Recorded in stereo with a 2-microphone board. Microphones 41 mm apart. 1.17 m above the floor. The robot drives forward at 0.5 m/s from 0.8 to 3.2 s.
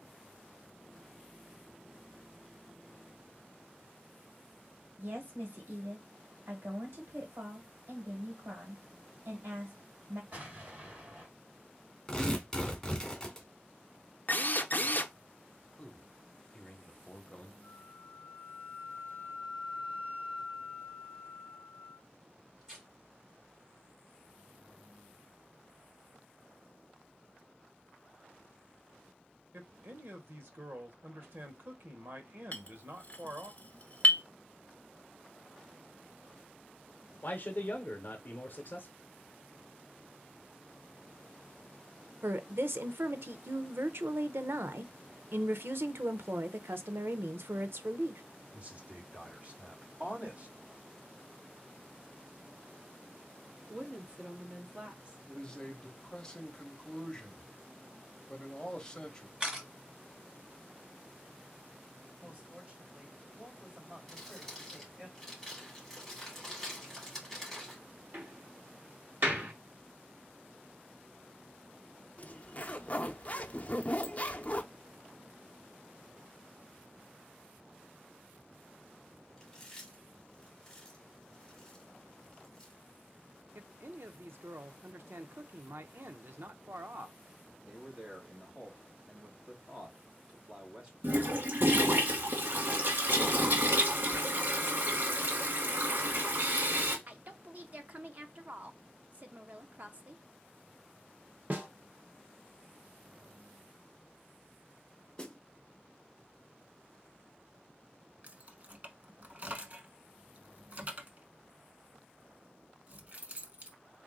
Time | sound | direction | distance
5.0 | a woman speaking | 70° right (ahead or behind) | 1.4 m
10.3 | an explosion | 50° right (ahead or behind) | 2 m
12.1 | tearing paper | 15° left (ahead or behind) | 1.7 m
14.3 | a drill | 50° left (ahead or behind) | 0.6 m
15.8 | a man speaking | 20° left (ahead or behind) | 1.1 m
17.6 | a flute | 40° left (ahead or behind) | 0.9 m
22.6 | tearing paper | 20° right (ahead or behind) | 3 m
29.5 | a man speaking | 65° right (ahead or behind) | 1.0 m
32.5 | a clink | 40° left (ahead or behind) | 0.7 m
37.2 | a man speaking | 45° left (ahead or behind) | 0.7 m
42.2 | a woman speaking | 70° right (ahead or behind) | 0.6 m
48.5 | a man speaking | 35° right (ahead or behind) | 3 m
53.7 | a woman speaking | 30° right (ahead or behind) | 1.7 m
55.3 | a man speaking | 15° left (ahead or behind) | 1.2 m
59.4 | a camera shutter | 25° right (ahead or behind) | 1.7 m
62.2 | a woman speaking | 30° right (ahead or behind) | 3.5 m
64.1 | crumpling | centre (ahead or behind) | 2.5 m
68.1 | a door slam | 60° right (ahead or behind) | 1.2 m
72.2 | a zipper | 35° left (ahead or behind) | 0.6 m
79.4 | chewing | 5° left (ahead or behind) | 1.8 m
83.5 | a man speaking | 75° right (ahead or behind) | 0.5 m
87.7 | a man speaking | 30° right (ahead or behind) | 1.8 m
91.0 | a toilet flushing | 65° right (ahead or behind) | 1.3 m
97.1 | a woman speaking | 45° right (ahead or behind) | 0.7 m
101.5 | a snare drum | 50° right (ahead or behind) | 0.7 m
105.2 | a snare drum | 20° left (ahead or behind) | 1.0 m
108.2 | keys jangling | 45° right (ahead or behind) | 0.8 m